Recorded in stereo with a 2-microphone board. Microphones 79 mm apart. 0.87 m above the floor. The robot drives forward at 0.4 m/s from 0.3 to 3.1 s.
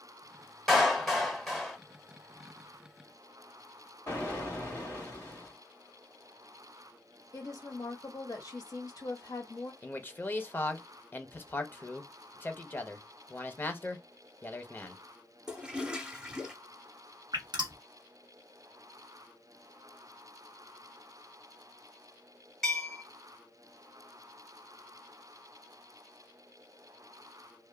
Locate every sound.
0.7 s a clap: 5° left (ahead or behind), 1.5 m
4.1 s an explosion: 30° left (ahead or behind), 1.8 m
7.3 s a woman speaking: 50° left (ahead or behind), 0.8 m
9.8 s a man speaking: 25° left (ahead or behind), 0.6 m
15.5 s a toilet flushing: 10° right (ahead or behind), 0.6 m
17.3 s dripping: 70° right (ahead or behind), 1.0 m
22.6 s a bell: 5° left (ahead or behind), 2 m